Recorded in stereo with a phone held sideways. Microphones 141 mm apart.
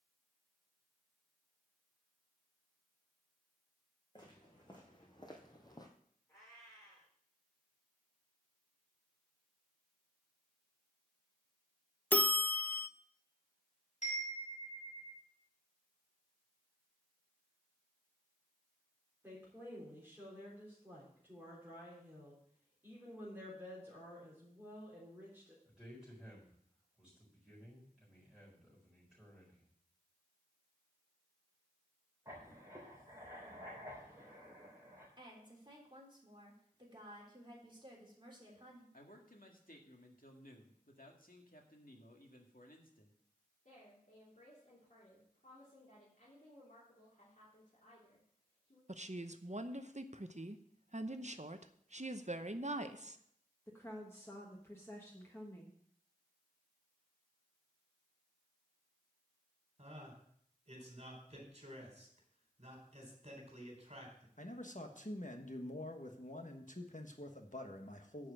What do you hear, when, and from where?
4.2 s footsteps: 30° left (ahead or behind), 3.5 m; by 5.9 s 25° left (ahead or behind), 1.6 m
6.3 s a cat meowing: 20° left (ahead or behind), 5.5 m
12.1 s a bell: 15° left (ahead or behind), 0.5 m
14.0 s a chime: 55° left (ahead or behind), 5 m
19.2 s a woman speaking: 15° right (ahead or behind), 3.5 m
25.6 s a man speaking: 5° right (ahead or behind), 4.5 m
32.2 s writing: 20° right (ahead or behind), 3.5 m
35.2 s a woman speaking: 35° right (ahead or behind), 3.5 m
38.9 s a man speaking: 85° left, 1.8 m
43.6 s a woman speaking: 60° left (ahead or behind), 3 m
48.9 s a woman speaking: 55° right (ahead or behind), 0.7 m
53.7 s a woman speaking: 15° left (ahead or behind), 1.3 m
59.8 s a man speaking: 45° right (ahead or behind), 4 m
64.4 s a man speaking: 65° left (ahead or behind), 1.2 m